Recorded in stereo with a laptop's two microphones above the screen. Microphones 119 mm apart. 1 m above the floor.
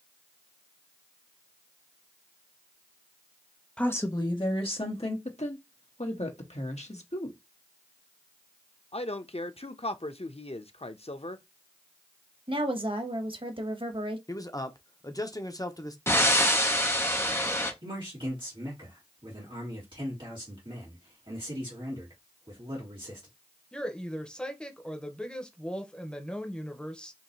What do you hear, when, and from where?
3.8 s a woman speaking: 10° left (ahead or behind), 0.6 m; by 5.2 s 60° left (ahead or behind), 1.6 m
5.2 s a woman speaking: 65° left (ahead or behind), 1.0 m
8.9 s a man speaking: 60° left (ahead or behind), 0.6 m
12.5 s a woman speaking: 45° right (ahead or behind), 0.9 m
14.3 s a man speaking: 30° left (ahead or behind), 0.7 m
16.1 s breathing: 20° left (ahead or behind), 0.7 m
17.8 s a man speaking: 45° right (ahead or behind), 2.5 m
23.7 s a woman speaking: 10° left (ahead or behind), 0.8 m